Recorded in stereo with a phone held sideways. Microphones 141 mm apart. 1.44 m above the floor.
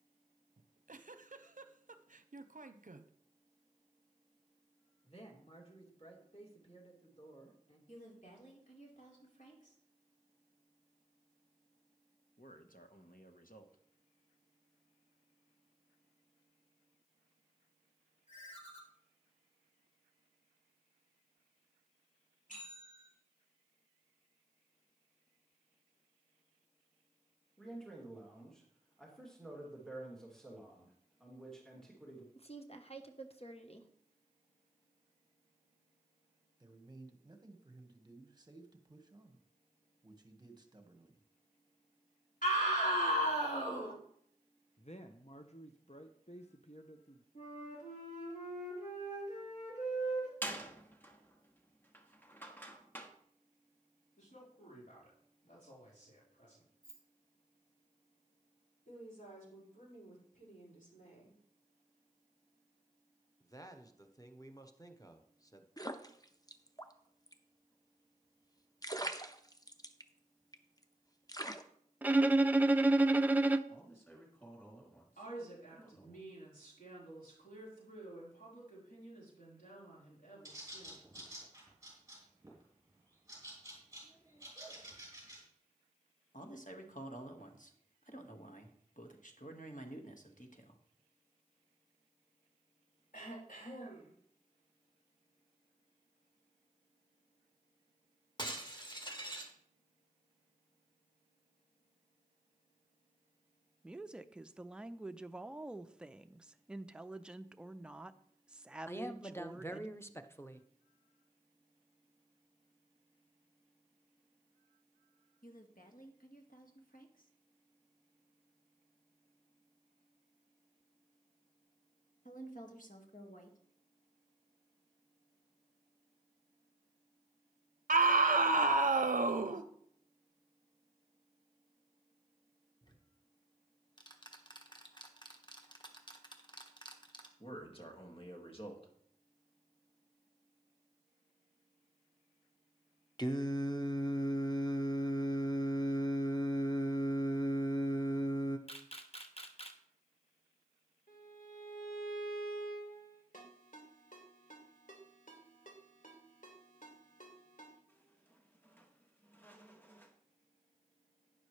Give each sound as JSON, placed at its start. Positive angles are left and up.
{"t": 0.6, "sound": "a giggle", "side_deg": -65, "distance_m": 0.7}
{"t": 5.0, "sound": "a man speaking", "side_deg": 45, "distance_m": 2.5}
{"t": 7.9, "sound": "a woman speaking", "side_deg": 65, "distance_m": 4.0}
{"t": 12.4, "sound": "a man speaking", "side_deg": 80, "distance_m": 1.2}
{"t": 18.3, "sound": "a ringtone", "side_deg": 50, "distance_m": 2.5}
{"t": 22.5, "sound": "a bell", "side_deg": 65, "distance_m": 5.5}
{"t": 27.6, "sound": "a man speaking", "side_deg": 5, "distance_m": 2.5}
{"t": 32.4, "sound": "a woman speaking", "side_deg": 45, "distance_m": 1.1}
{"t": 36.6, "sound": "a man speaking", "side_deg": -30, "distance_m": 1.5}
{"t": 42.4, "sound": "a scream", "side_deg": 80, "distance_m": 6.0}
{"t": 44.8, "sound": "a man speaking", "side_deg": 50, "distance_m": 0.7}
{"t": 47.4, "sound": "a flute", "side_deg": 60, "distance_m": 3.5}
{"t": 50.4, "sound": "a door slam", "side_deg": 15, "distance_m": 1.3}
{"t": 54.2, "sound": "a man speaking", "side_deg": 70, "distance_m": 4.5}
{"t": 56.8, "sound": "keys jangling", "side_deg": 40, "distance_m": 3.0}
{"t": 58.9, "sound": "a woman speaking", "side_deg": 75, "distance_m": 5.0}
{"t": 63.4, "sound": "a man speaking", "side_deg": 25, "distance_m": 1.0}
{"t": 65.8, "sound": "a splash", "side_deg": 25, "distance_m": 0.7}
{"t": 72.0, "sound": "a violin", "side_deg": -10, "distance_m": 0.5}
{"t": 73.7, "sound": "a man speaking", "side_deg": 15, "distance_m": 3.0}
{"t": 75.2, "sound": "a woman speaking", "side_deg": 85, "distance_m": 4.0}
{"t": 80.5, "sound": "a bird", "side_deg": -20, "distance_m": 5.0}
{"t": 86.3, "sound": "a man speaking", "side_deg": 65, "distance_m": 1.6}
{"t": 93.1, "sound": "throat clearing", "side_deg": 80, "distance_m": 6.5}
{"t": 98.4, "sound": "breaking glass", "side_deg": 35, "distance_m": 1.3}
{"t": 103.8, "sound": "a woman speaking", "side_deg": -5, "distance_m": 0.5}
{"t": 108.9, "sound": "a man speaking", "side_deg": 20, "distance_m": 0.7}
{"t": 115.4, "sound": "a woman speaking", "side_deg": 80, "distance_m": 1.6}
{"t": 122.2, "sound": "a woman speaking", "side_deg": 70, "distance_m": 1.9}
{"t": 127.9, "sound": "a scream", "side_deg": -70, "distance_m": 0.5}
{"t": 132.8, "sound": "ticking", "side_deg": 35, "distance_m": 1.2}
{"t": 137.4, "sound": "a man speaking", "side_deg": 40, "distance_m": 2.0}
{"t": 143.2, "sound": "singing", "side_deg": 30, "distance_m": 0.8}
{"t": 148.7, "sound": "a camera shutter", "side_deg": 45, "distance_m": 1.0}
{"t": 151.1, "sound": "a violin", "side_deg": 80, "distance_m": 2.0}
{"t": 153.3, "sound": "a ringtone", "side_deg": 70, "distance_m": 2.5}
{"t": 157.9, "sound": "a squeak", "side_deg": 15, "distance_m": 1.3}